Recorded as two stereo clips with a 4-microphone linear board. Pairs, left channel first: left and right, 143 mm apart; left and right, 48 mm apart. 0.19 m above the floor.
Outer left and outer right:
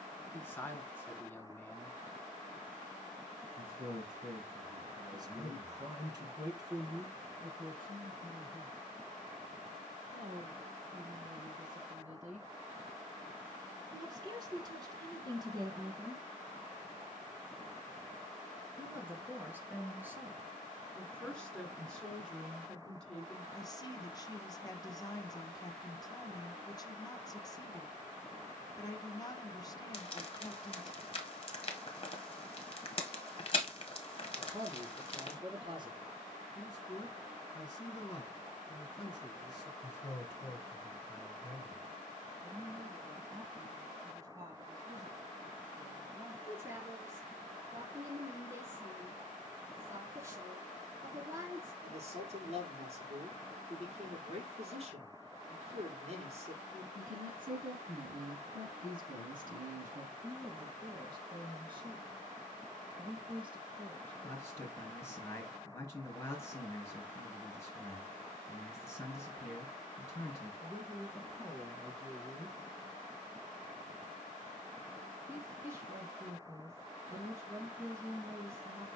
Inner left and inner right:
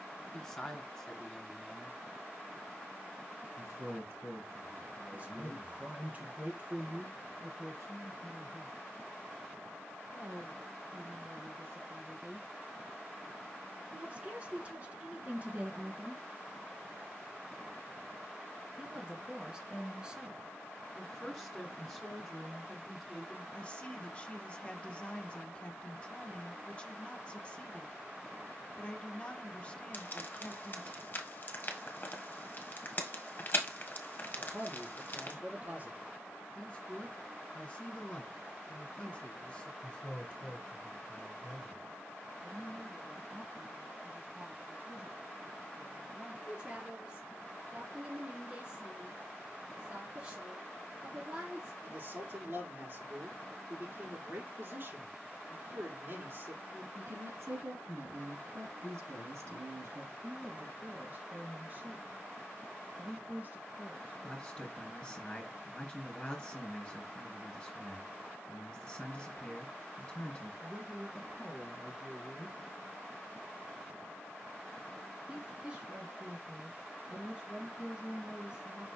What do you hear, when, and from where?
0.3 s a man speaking: 15° left (ahead or behind), 1.6 m
3.6 s a man speaking: 50° right (ahead or behind), 3.5 m
5.1 s a man speaking: 30° right (ahead or behind), 1.7 m
7.4 s a man speaking: 70° right (ahead or behind), 3.5 m
10.1 s a woman speaking: 55° right (ahead or behind), 4.5 m
13.9 s a woman speaking: 30° right (ahead or behind), 1.9 m
18.8 s a woman speaking: 15° right (ahead or behind), 1.9 m
20.9 s a woman speaking: 5° left (ahead or behind), 2 m
23.5 s a woman speaking: 25° left (ahead or behind), 1.2 m
29.9 s frying: 40° left (ahead or behind), 1.5 m
34.4 s a man speaking: 30° right (ahead or behind), 4 m
36.5 s a man speaking: 30° left (ahead or behind), 2.5 m
39.8 s a man speaking: 15° left (ahead or behind), 2 m
42.4 s a woman speaking: 25° right (ahead or behind), 4 m
46.5 s a woman speaking: 15° right (ahead or behind), 3 m
51.8 s a man speaking: 45° right (ahead or behind), 4.5 m
57.0 s a woman speaking: 75° right (ahead or behind), 4 m
60.2 s a woman speaking: 35° right (ahead or behind), 3.5 m
64.2 s a man speaking: 20° left (ahead or behind), 3 m
70.6 s a man speaking: 25° right (ahead or behind), 2 m
75.3 s a woman speaking: 20° right (ahead or behind), 2 m